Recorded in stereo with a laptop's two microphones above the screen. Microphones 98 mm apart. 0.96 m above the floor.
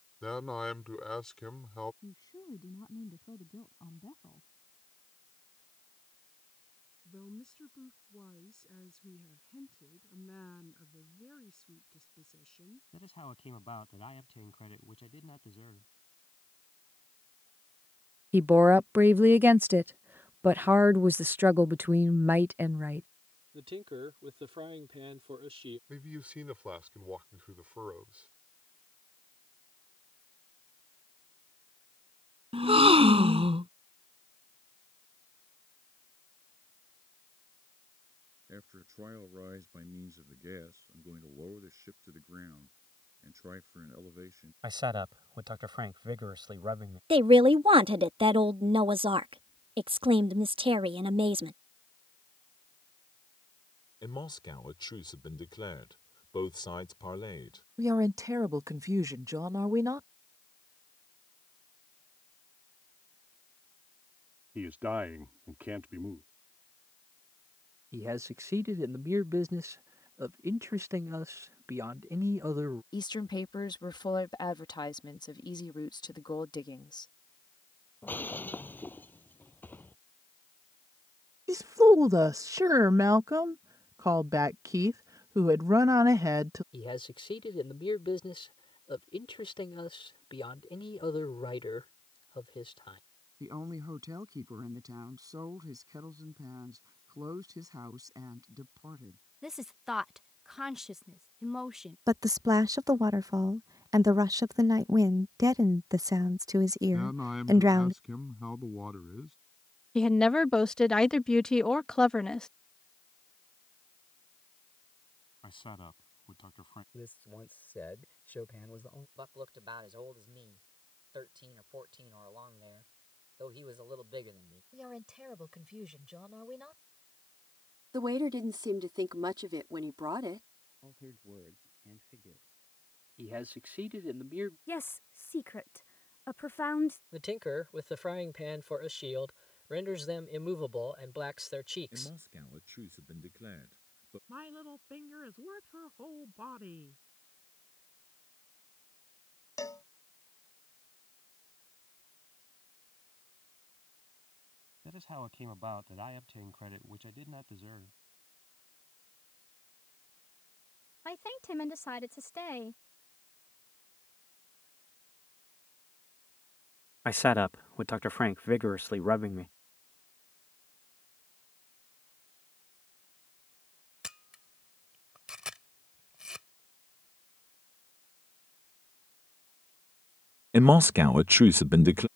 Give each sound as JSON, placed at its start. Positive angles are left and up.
{"t": 0.2, "sound": "a man speaking", "side_deg": 5}
{"t": 2.0, "sound": "a woman speaking", "side_deg": 40}
{"t": 7.0, "sound": "a woman speaking", "side_deg": 5}
{"t": 12.9, "sound": "a man speaking", "side_deg": 85}
{"t": 18.3, "sound": "a woman speaking", "side_deg": -20}
{"t": 23.5, "sound": "a man speaking", "side_deg": -75}
{"t": 25.9, "sound": "a man speaking", "side_deg": -15}
{"t": 32.5, "sound": "a gasp", "side_deg": -80}
{"t": 38.5, "sound": "a man speaking", "side_deg": -35}
{"t": 44.6, "sound": "a man speaking", "side_deg": -50}
{"t": 47.1, "sound": "a woman speaking", "side_deg": -65}
{"t": 54.0, "sound": "a man speaking", "side_deg": 50}
{"t": 57.8, "sound": "a woman speaking", "side_deg": -35}
{"t": 64.5, "sound": "a man speaking", "side_deg": -20}
{"t": 67.9, "sound": "a man speaking", "side_deg": -30}
{"t": 72.9, "sound": "a woman speaking", "side_deg": 45}
{"t": 78.0, "sound": "breaking glass", "side_deg": 20}
{"t": 81.5, "sound": "a woman speaking", "side_deg": -35}
{"t": 86.7, "sound": "a man speaking", "side_deg": 65}
{"t": 93.4, "sound": "a woman speaking", "side_deg": -40}
{"t": 99.4, "sound": "a woman speaking", "side_deg": -5}
{"t": 102.1, "sound": "a woman speaking", "side_deg": -40}
{"t": 106.9, "sound": "a man speaking", "side_deg": -5}
{"t": 110.0, "sound": "a woman speaking", "side_deg": 10}
{"t": 115.4, "sound": "a man speaking", "side_deg": 60}
{"t": 116.9, "sound": "a man speaking", "side_deg": 20}
{"t": 119.2, "sound": "a man speaking", "side_deg": -55}
{"t": 124.7, "sound": "a woman speaking", "side_deg": -5}
{"t": 127.9, "sound": "a woman speaking", "side_deg": -45}
{"t": 130.8, "sound": "a man speaking", "side_deg": -20}
{"t": 133.2, "sound": "a man speaking", "side_deg": -20}
{"t": 134.7, "sound": "a woman speaking", "side_deg": 20}
{"t": 137.1, "sound": "a man speaking", "side_deg": -5}
{"t": 141.9, "sound": "a man speaking", "side_deg": -25}
{"t": 144.3, "sound": "a woman speaking", "side_deg": -20}
{"t": 149.6, "sound": "a cowbell", "side_deg": 35}
{"t": 154.8, "sound": "a man speaking", "side_deg": -80}
{"t": 161.1, "sound": "a woman speaking", "side_deg": 25}
{"t": 167.1, "sound": "a man speaking", "side_deg": 20}
{"t": 174.0, "sound": "a camera shutter", "side_deg": -5}
{"t": 180.5, "sound": "a man speaking", "side_deg": -25}